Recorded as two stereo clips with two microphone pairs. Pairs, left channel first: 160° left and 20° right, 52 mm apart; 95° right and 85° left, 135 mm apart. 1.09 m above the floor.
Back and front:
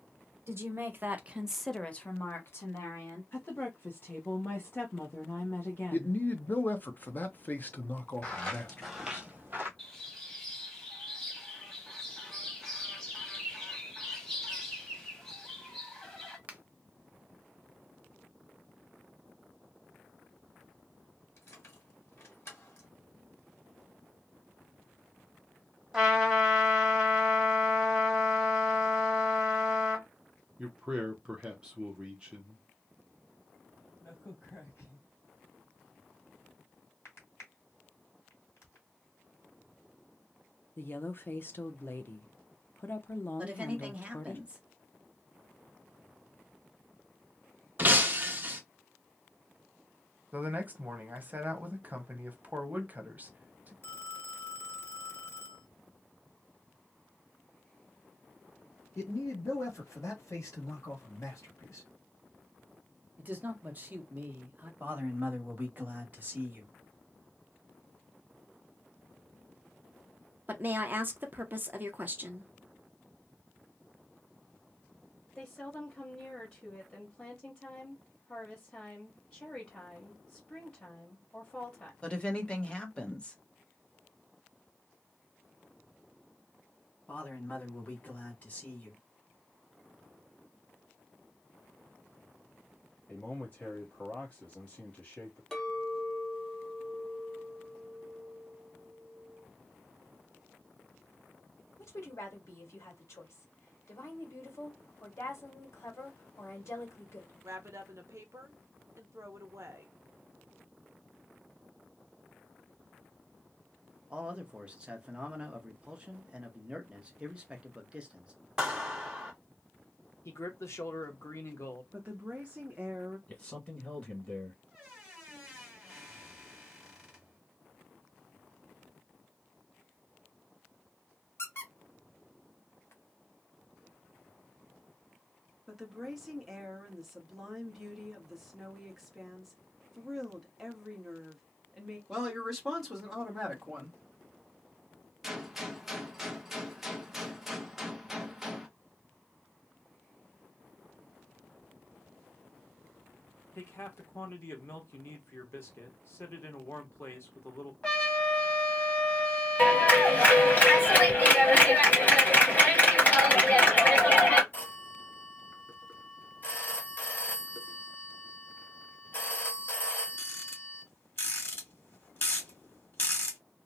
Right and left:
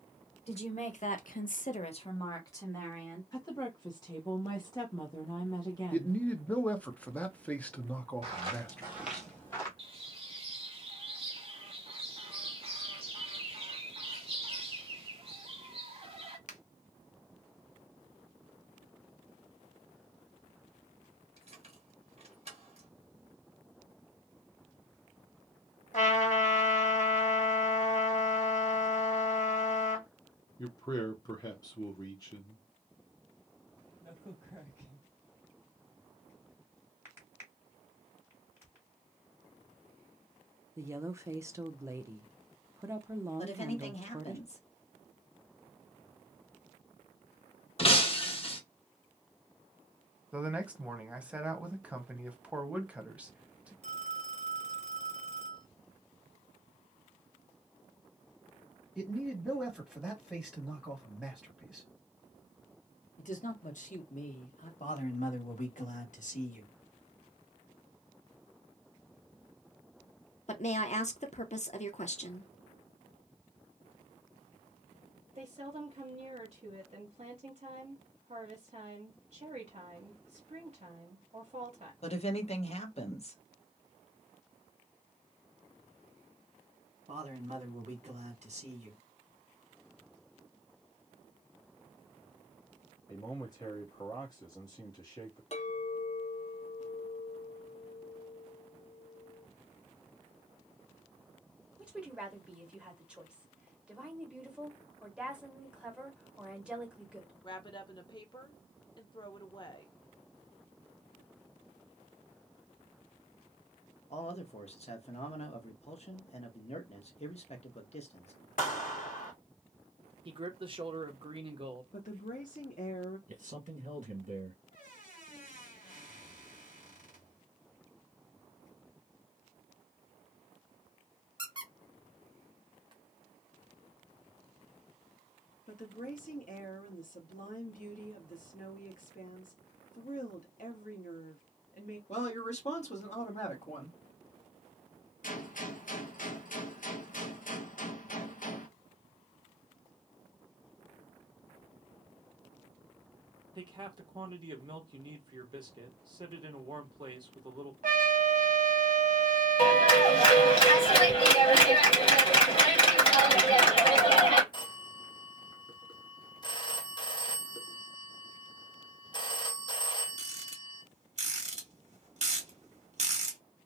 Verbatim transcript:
Did you make that considerate remark to Marion? At the breakfast table, my stepmother and I met again. It needed no effort for that face to knock off a masterpiece. Your prayer perhaps will reach him. Knuckle cracking. The yellow-faced old lady put up her long But if anything happens... So the next morning I set out with a company of poor woodcutters to... It needed no effort for that face to knock off a masterpiece. It does not much suit me. My father and mother will be glad to see you. But may I ask the purpose of your question? They seldom come nearer to it than planting time, harvest time, cherry time, springtime, or fall time. But if anything happens... Father and mother will be glad to see you. A momentary paroxysm seemed to shake the... Which would you rather be if you had the choice? Divinely beautiful, or dazzlingly clever, or angelically good? Wrap it up in a paper and throw it away. All other forces have phenomena of repulsion and of inertness, irrespective of distance. He gripped the shoulder of green and gold. But the bracing air... Yet something held him there. But the bracing air and the sublime beauty of the snowy expanse thrilled every nerve. And make well, your response was an automatic one. Take half the quantity of milk you need for your biscuit, set it in a warm place with a little...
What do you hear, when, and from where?
0.5 s a woman speaking: 55° right, 1.0 m; by 3.2 s 175° right, 1.3 m
3.3 s a woman speaking: 155° right, 0.6 m
5.9 s a man speaking: 175° right, 0.6 m
8.2 s footsteps: 115° left, 1.5 m; by 9.7 s 40° right, 1.4 m
9.8 s a bird: 90° left, 0.9 m
16.5 s a finger snap: 80° right, 0.6 m
21.4 s keys jangling: 125° left, 1.2 m
25.9 s a trumpet: 100° right, 1.6 m
30.6 s a man speaking: 85° right, 0.6 m
34.0 s a crack: 155° left, 1.5 m
40.8 s a woman speaking: 145° left, 0.5 m
43.4 s a woman speaking: 85° right, 0.9 m
47.8 s breaking glass: 65° right, 0.7 m
50.3 s a man speaking: 10° left, 0.7 m
53.8 s a phone ringing: 120° left, 0.9 m
59.0 s a man speaking: 170° left, 1.6 m
63.2 s a man speaking: 75° right, 0.8 m
64.8 s a man speaking: 75° right, 1.2 m
70.5 s a woman speaking: 70° right, 0.6 m
75.3 s a woman speaking: 110° left, 1.1 m
82.0 s a woman speaking: 135° right, 0.8 m
87.1 s a man speaking: 105° left, 1.2 m
93.1 s a man speaking: 150° right, 0.9 m
95.5 s a clink: 125° right, 0.8 m
101.8 s a woman speaking: 165° left, 1.5 m
107.4 s a woman speaking: 45° right, 0.7 m
114.1 s a man speaking: 85° right, 0.8 m
118.6 s a clap: 95° right, 1.2 m
120.2 s a man speaking: 135° left, 0.7 m
121.9 s a woman speaking: 85° right, 0.5 m
123.3 s a man speaking: 110° left, 1.2 m
124.7 s a squeak: 100° right, 1.6 m
131.4 s a squeak: 130° left, 0.8 m
135.7 s a woman speaking: 110° right, 1.0 m
142.1 s a woman speaking: 110° right, 1.1 m
145.2 s a gunshot: 105° right, 0.6 m
153.6 s a man speaking: 135° left, 1.0 m
157.8 s a trumpet: 90° left, 0.7 m
159.6 s a clap: 145° right, 1.1 m
164.5 s a phone ringing: 150° right, 0.9 m
170.2 s a rattle: 115° left, 1.3 m